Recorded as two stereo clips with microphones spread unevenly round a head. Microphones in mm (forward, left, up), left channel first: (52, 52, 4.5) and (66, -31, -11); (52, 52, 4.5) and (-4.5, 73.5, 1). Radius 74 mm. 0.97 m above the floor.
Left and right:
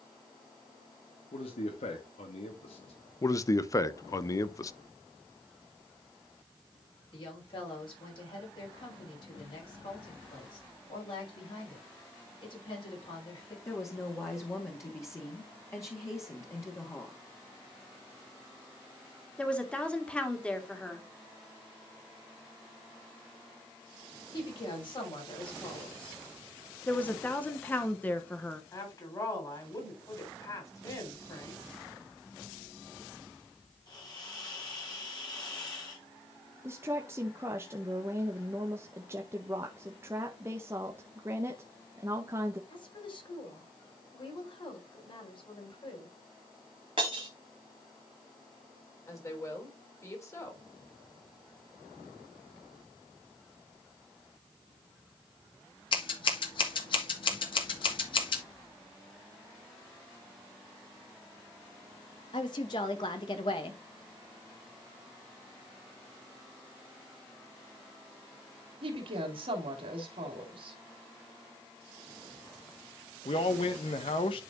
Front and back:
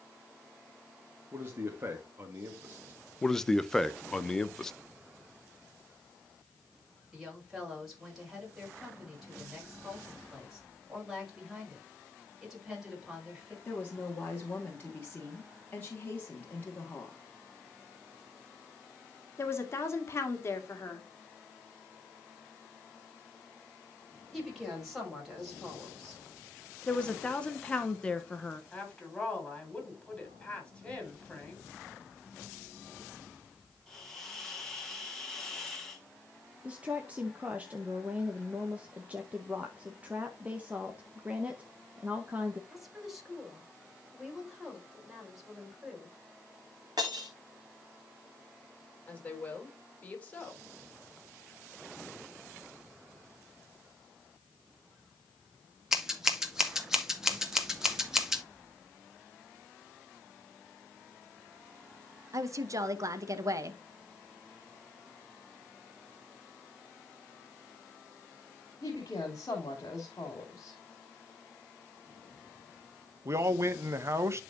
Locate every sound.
1.3 s a man speaking: 105° left, 1.4 m
3.2 s a man speaking: 60° left, 0.6 m
7.1 s a woman speaking: 75° left, 6 m
13.7 s a woman speaking: 40° left, 1.8 m
19.4 s a woman speaking: 20° left, 2.0 m
24.3 s a woman speaking: 70° left, 5.5 m
26.9 s a woman speaking: 30° left, 0.7 m
28.7 s a woman speaking: 50° left, 5 m
33.9 s a hiss: 60° left, 3 m
36.6 s a woman speaking: 135° right, 0.6 m
42.7 s a woman speaking: 75° left, 3.5 m
47.0 s breaking glass: 140° right, 1.2 m
49.1 s a woman speaking: 45° left, 3 m
55.9 s scissors: 80° left, 1.8 m
62.3 s a woman speaking: 155° left, 0.9 m
68.8 s a woman speaking: 80° right, 2.5 m
73.2 s a man speaking: 135° left, 0.8 m